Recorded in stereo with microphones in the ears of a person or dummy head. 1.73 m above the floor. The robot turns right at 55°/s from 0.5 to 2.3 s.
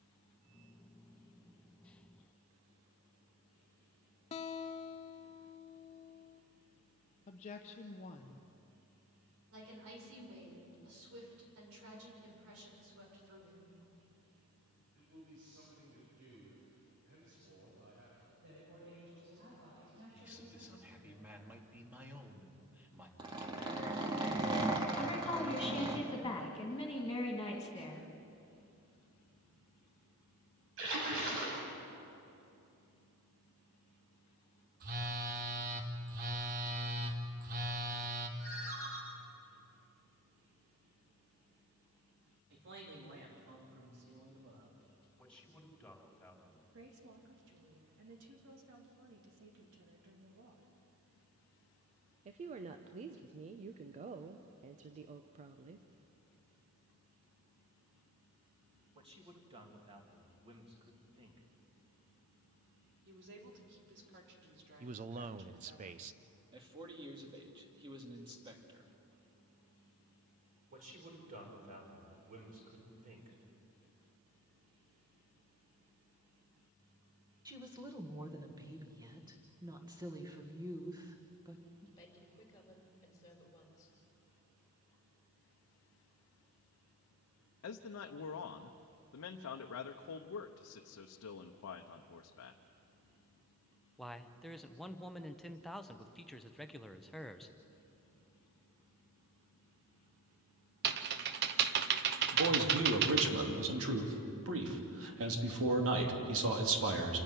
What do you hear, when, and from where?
4.3 s a guitar: 30° left (ahead or behind), 0.6 m
7.3 s a woman speaking: 35° left (ahead or behind), 1.0 m
9.5 s a woman speaking: 75° right (ahead or behind), 7.5 m
14.9 s a man speaking: 80° right, 6 m
18.4 s a man speaking: 60° right (ahead or behind), 9 m
20.1 s a man speaking: 10° right (ahead or behind), 2.5 m
23.2 s a zipper: 25° right (ahead or behind), 2.0 m
25.0 s a woman speaking: 20° left (ahead or behind), 2.5 m
30.8 s a splash: 75° right (ahead or behind), 7 m
34.8 s a phone buzzing: 50° right (ahead or behind), 1.8 m
38.4 s a ringtone: 80° right, 6.5 m
42.5 s a man speaking: 55° right (ahead or behind), 4 m
45.2 s a man speaking: 5° left (ahead or behind), 3.5 m
46.7 s a woman speaking: 65° right (ahead or behind), 3 m
52.2 s a woman speaking: 40° right (ahead or behind), 0.8 m
59.0 s a man speaking: 25° right (ahead or behind), 2.5 m
63.0 s a woman speaking: 65° right (ahead or behind), 3.5 m
64.8 s a man speaking: 40° right (ahead or behind), 0.8 m
66.5 s a man speaking: 25° right (ahead or behind), 2.5 m
70.7 s a man speaking: 45° right (ahead or behind), 5 m
77.5 s a woman speaking: 20° right (ahead or behind), 1.9 m
82.0 s a woman speaking: 20° left (ahead or behind), 5.5 m
87.6 s a man speaking: 75° left (ahead or behind), 0.9 m
94.0 s a man speaking: centre (ahead or behind), 0.7 m
100.8 s typing on a keyboard: 60° right (ahead or behind), 1.1 m
102.3 s a man speaking: 75° right (ahead or behind), 2.5 m